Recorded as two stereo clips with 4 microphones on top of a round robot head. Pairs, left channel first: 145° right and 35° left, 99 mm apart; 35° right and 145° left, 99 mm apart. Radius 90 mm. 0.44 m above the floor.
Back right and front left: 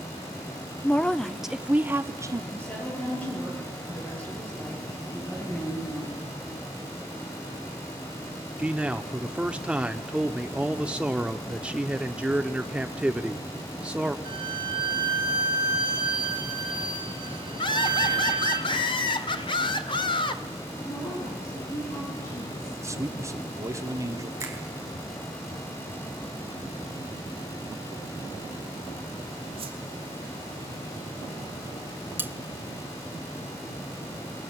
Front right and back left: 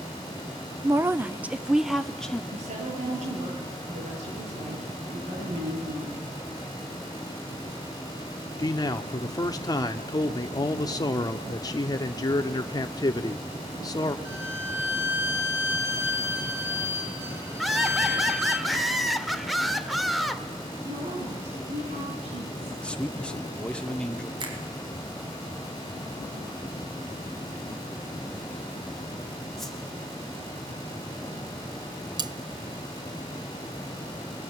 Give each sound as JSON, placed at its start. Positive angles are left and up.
{"t": 0.8, "sound": "a woman speaking", "azimuth_deg": 160, "distance_m": 1.0}
{"t": 2.5, "sound": "a woman speaking", "azimuth_deg": 140, "distance_m": 9.5}
{"t": 8.6, "sound": "a man speaking", "azimuth_deg": -35, "distance_m": 0.9}
{"t": 14.2, "sound": "a violin", "azimuth_deg": 75, "distance_m": 2.5}
{"t": 17.6, "sound": "laughter", "azimuth_deg": -130, "distance_m": 1.8}
{"t": 20.9, "sound": "a woman speaking", "azimuth_deg": 150, "distance_m": 6.0}
{"t": 22.8, "sound": "a man speaking", "azimuth_deg": 30, "distance_m": 1.5}
{"t": 24.4, "sound": "a finger snap", "azimuth_deg": 100, "distance_m": 4.0}
{"t": 29.6, "sound": "a whoosh", "azimuth_deg": 50, "distance_m": 3.0}
{"t": 32.2, "sound": "cutlery clinking", "azimuth_deg": 105, "distance_m": 0.6}